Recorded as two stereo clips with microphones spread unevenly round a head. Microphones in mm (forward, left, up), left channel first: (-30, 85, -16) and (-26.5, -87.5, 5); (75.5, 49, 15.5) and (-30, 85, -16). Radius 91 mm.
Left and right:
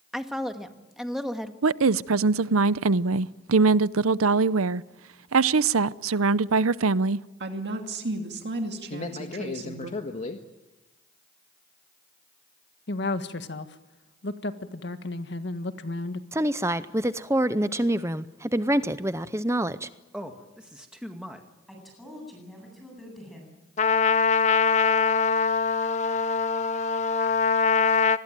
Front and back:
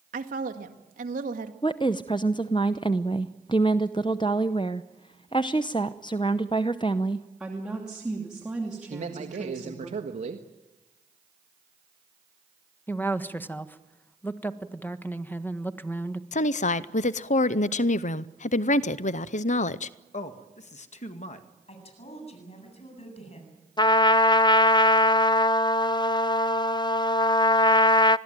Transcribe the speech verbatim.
I followed him, and Little had... What is presence of mind, anyway? Demanded little Dolly Ware, as she sat, surrounded by her family. I do not see the slightest chance. He met my gaze imperturbably. She roused herself, looked up at the darkening heaven, looked round. Sunnyside, with its hoard in the chimney room, had been rented without his knowledge. Oh, this is too much. I told you never to allude to him.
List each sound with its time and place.
0.1 s a woman speaking: 175° right, 1.7 m
1.6 s a woman speaking: 85° right, 0.6 m
7.4 s a woman speaking: 110° right, 2.5 m
8.9 s a man speaking: 140° left, 1.5 m
12.9 s a woman speaking: 55° left, 1.5 m
16.3 s a woman speaking: 10° right, 0.6 m
20.1 s a man speaking: straight ahead, 1.9 m
21.7 s a woman speaking: straight ahead, 8.5 m
23.8 s a trumpet: 40° left, 0.7 m